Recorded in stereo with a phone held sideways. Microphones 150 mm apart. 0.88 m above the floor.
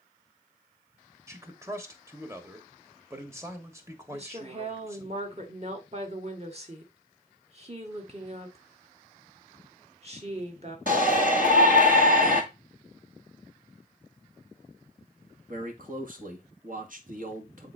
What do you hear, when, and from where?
1.3 s a man speaking: 20° right (ahead or behind), 1.3 m
4.1 s a woman speaking: 45° right (ahead or behind), 1.7 m
10.9 s a shout: 60° right (ahead or behind), 1.9 m
15.5 s a man speaking: 60° right (ahead or behind), 1.7 m